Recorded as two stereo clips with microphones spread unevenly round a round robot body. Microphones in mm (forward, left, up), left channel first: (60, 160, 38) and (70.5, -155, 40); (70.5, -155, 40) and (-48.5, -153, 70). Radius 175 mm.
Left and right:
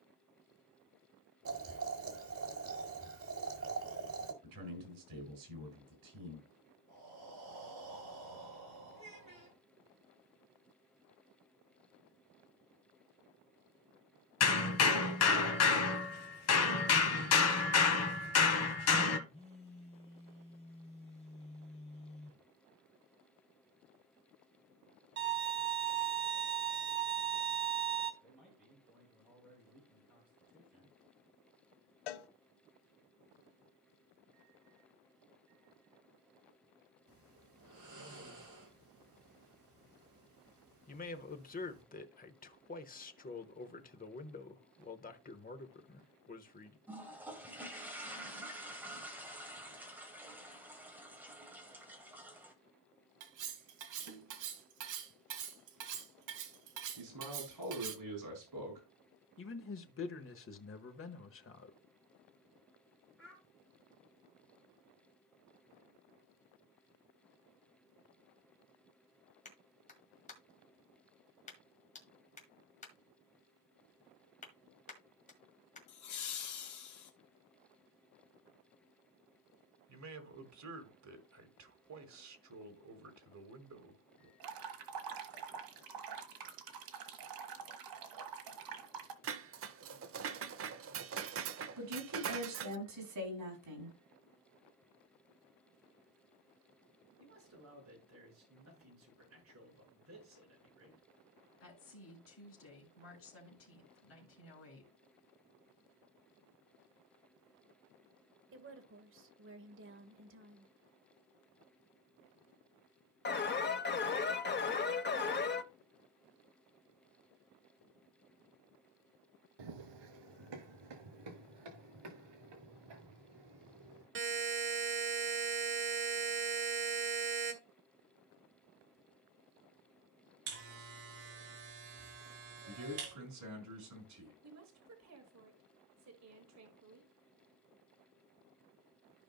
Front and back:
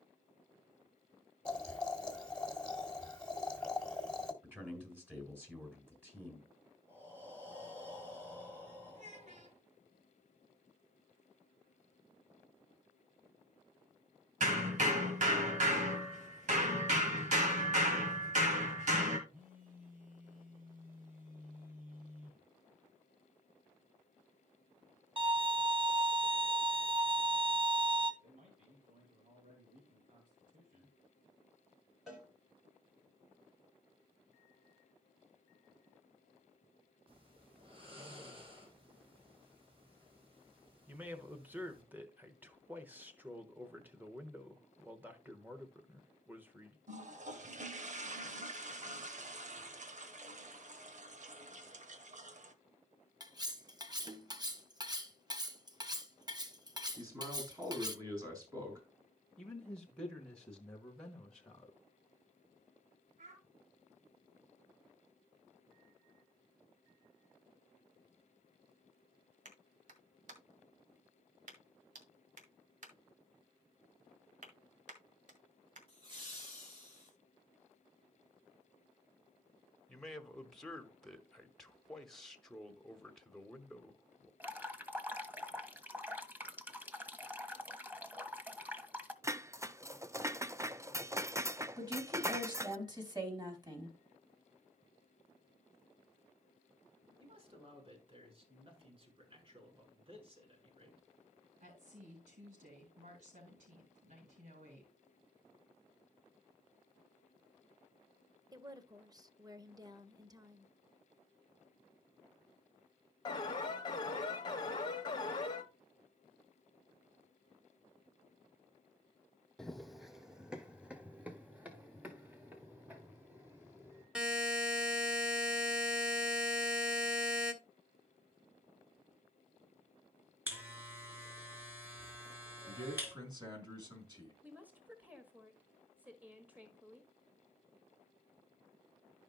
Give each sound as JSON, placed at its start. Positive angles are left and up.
{"t": 1.4, "sound": "boiling", "azimuth_deg": -65, "distance_m": 1.9}
{"t": 4.4, "sound": "a man speaking", "azimuth_deg": -105, "distance_m": 4.5}
{"t": 6.9, "sound": "breathing", "azimuth_deg": -105, "distance_m": 5.5}
{"t": 8.9, "sound": "a child speaking", "azimuth_deg": -160, "distance_m": 2.5}
{"t": 14.4, "sound": "hammering", "azimuth_deg": 140, "distance_m": 1.3}
{"t": 19.3, "sound": "a phone buzzing", "azimuth_deg": 165, "distance_m": 2.5}
{"t": 25.2, "sound": "a violin", "azimuth_deg": -135, "distance_m": 1.6}
{"t": 28.2, "sound": "a man speaking", "azimuth_deg": -175, "distance_m": 3.5}
{"t": 32.1, "sound": "a cowbell", "azimuth_deg": 90, "distance_m": 0.6}
{"t": 37.1, "sound": "snoring", "azimuth_deg": -140, "distance_m": 5.0}
{"t": 40.9, "sound": "a man speaking", "azimuth_deg": 90, "distance_m": 1.0}
{"t": 46.9, "sound": "a toilet flushing", "azimuth_deg": -170, "distance_m": 1.3}
{"t": 53.2, "sound": "cutlery clinking", "azimuth_deg": -120, "distance_m": 1.4}
{"t": 57.0, "sound": "a man speaking", "azimuth_deg": -120, "distance_m": 6.5}
{"t": 59.4, "sound": "a man speaking", "azimuth_deg": 65, "distance_m": 1.2}
{"t": 63.2, "sound": "a child speaking", "azimuth_deg": -175, "distance_m": 3.5}
{"t": 69.5, "sound": "a clap", "azimuth_deg": 160, "distance_m": 1.6}
{"t": 75.9, "sound": "laughter", "azimuth_deg": 115, "distance_m": 2.5}
{"t": 79.9, "sound": "a man speaking", "azimuth_deg": -75, "distance_m": 1.6}
{"t": 84.4, "sound": "dripping", "azimuth_deg": -100, "distance_m": 1.5}
{"t": 89.2, "sound": "dishes clattering", "azimuth_deg": -105, "distance_m": 0.7}
{"t": 91.8, "sound": "a woman speaking", "azimuth_deg": -120, "distance_m": 4.0}
{"t": 97.2, "sound": "a man speaking", "azimuth_deg": -140, "distance_m": 6.0}
{"t": 101.6, "sound": "a woman speaking", "azimuth_deg": 145, "distance_m": 4.0}
{"t": 108.5, "sound": "a woman speaking", "azimuth_deg": -115, "distance_m": 1.2}
{"t": 113.2, "sound": "an alarm", "azimuth_deg": 40, "distance_m": 0.9}
{"t": 119.6, "sound": "running footsteps", "azimuth_deg": -90, "distance_m": 1.0}
{"t": 124.2, "sound": "a buzzer", "azimuth_deg": -85, "distance_m": 1.7}
{"t": 130.5, "sound": "a buzzer", "azimuth_deg": -105, "distance_m": 3.5}
{"t": 132.7, "sound": "a man speaking", "azimuth_deg": -125, "distance_m": 4.0}
{"t": 134.4, "sound": "a woman speaking", "azimuth_deg": -95, "distance_m": 1.5}